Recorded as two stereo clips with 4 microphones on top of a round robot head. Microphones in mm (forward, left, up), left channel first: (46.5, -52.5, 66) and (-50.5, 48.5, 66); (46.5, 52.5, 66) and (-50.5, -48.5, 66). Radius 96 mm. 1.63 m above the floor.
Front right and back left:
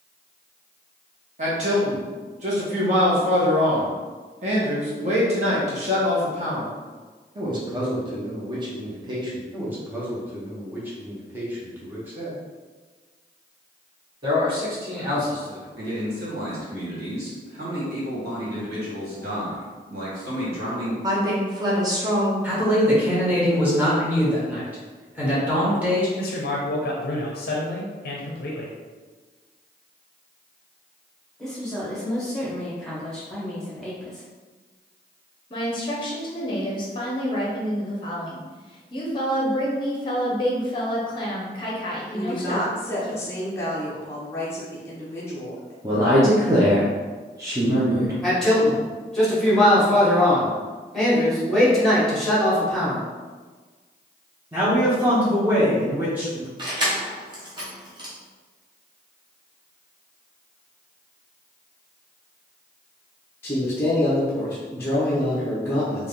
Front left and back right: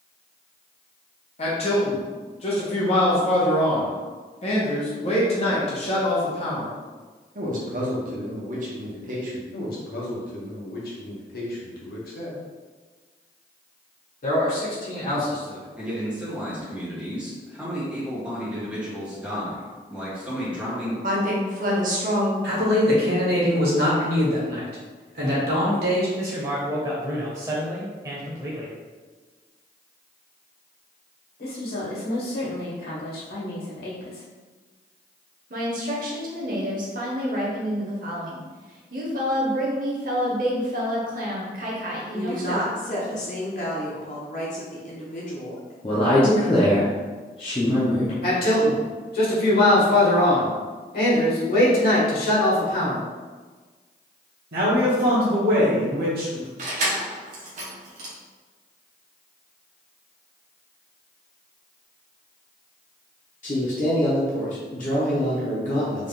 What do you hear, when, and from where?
1.4 s a man speaking: 90° left, 0.9 m
7.3 s a man speaking: 165° right, 1.0 m
9.5 s a man speaking: 55° left, 1.2 m
14.2 s a man speaking: 75° left, 1.9 m
15.8 s a man speaking: 145° left, 1.5 m
21.0 s a woman speaking: 165° right, 0.7 m
22.4 s a man speaking: 145° right, 1.4 m
26.2 s a man speaking: 65° right, 0.5 m
31.4 s a woman speaking: 40° left, 1.7 m
35.5 s a woman speaking: 105° right, 0.7 m
42.1 s a woman speaking: 20° left, 0.5 m
45.8 s a woman speaking: 75° left, 0.5 m
48.2 s a man speaking: 40° left, 1.6 m
54.5 s a man speaking: 150° right, 0.9 m
56.6 s keys jangling: 170° right, 0.8 m
63.4 s a man speaking: 25° left, 0.6 m